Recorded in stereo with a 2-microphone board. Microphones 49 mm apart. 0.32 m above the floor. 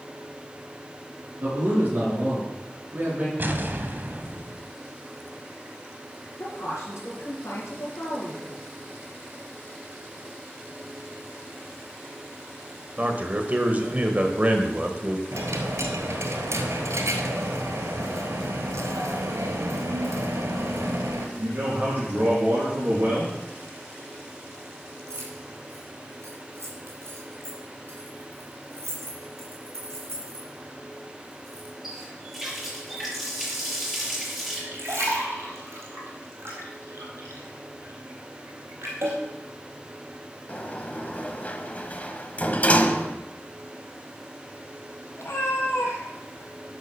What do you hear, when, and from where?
1.4 s a man speaking: 45° right (ahead or behind), 5.5 m; by 3.3 s 40° right (ahead or behind), 4.5 m
3.4 s an explosion: 45° right (ahead or behind), 1.1 m
6.4 s a woman speaking: 75° left (ahead or behind), 4 m
13.0 s a man speaking: 35° right (ahead or behind), 1.3 m
15.3 s a dropped coin: 80° right, 1.7 m
21.4 s a man speaking: 45° right (ahead or behind), 4 m
25.1 s keys jangling: 60° right (ahead or behind), 4.5 m
31.8 s a running tap: 5° right (ahead or behind), 4.5 m
34.7 s a splash: 65° right (ahead or behind), 4 m
40.5 s a sliding door: 35° left (ahead or behind), 0.8 m
45.2 s a cat meowing: 75° left (ahead or behind), 3.5 m